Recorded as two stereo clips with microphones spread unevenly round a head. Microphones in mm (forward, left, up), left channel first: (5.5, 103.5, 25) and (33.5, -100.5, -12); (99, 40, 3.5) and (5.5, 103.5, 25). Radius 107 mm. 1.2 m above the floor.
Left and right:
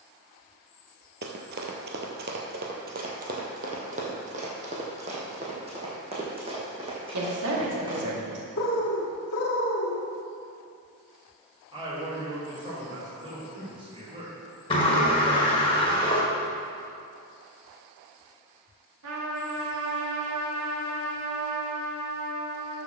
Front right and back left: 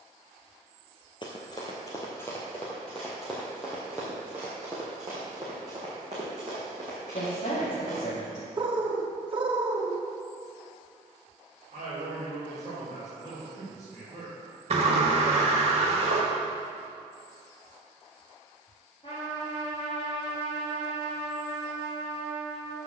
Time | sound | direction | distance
1.2 | running footsteps | 80° right | 1.4 m
7.1 | a woman speaking | 75° right | 2 m
8.6 | a bird | 105° left | 1.5 m
11.7 | a man speaking | 155° right | 3.5 m
14.7 | a sliding door | 160° left | 1.5 m
19.0 | a trumpet | 95° right | 2 m